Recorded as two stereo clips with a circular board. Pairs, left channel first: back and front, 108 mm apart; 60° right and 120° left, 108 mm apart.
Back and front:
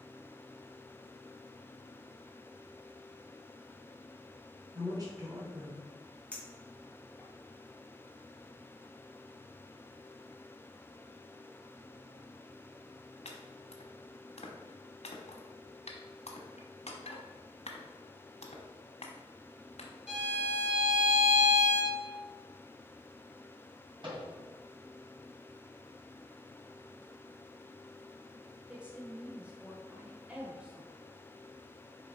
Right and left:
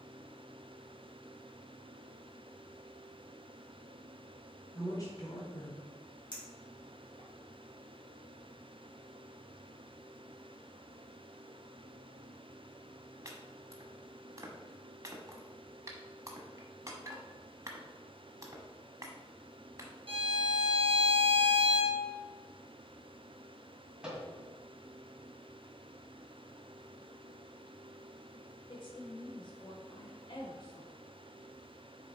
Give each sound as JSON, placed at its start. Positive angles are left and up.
{"t": 4.8, "sound": "a woman speaking", "azimuth_deg": -15, "distance_m": 1.5}
{"t": 6.3, "sound": "a clink", "azimuth_deg": -100, "distance_m": 1.7}
{"t": 13.2, "sound": "chopping", "azimuth_deg": 180, "distance_m": 1.1}
{"t": 20.1, "sound": "a violin", "azimuth_deg": 80, "distance_m": 1.8}
{"t": 24.0, "sound": "a microwave", "azimuth_deg": 40, "distance_m": 2.5}
{"t": 28.7, "sound": "a woman speaking", "azimuth_deg": -75, "distance_m": 1.8}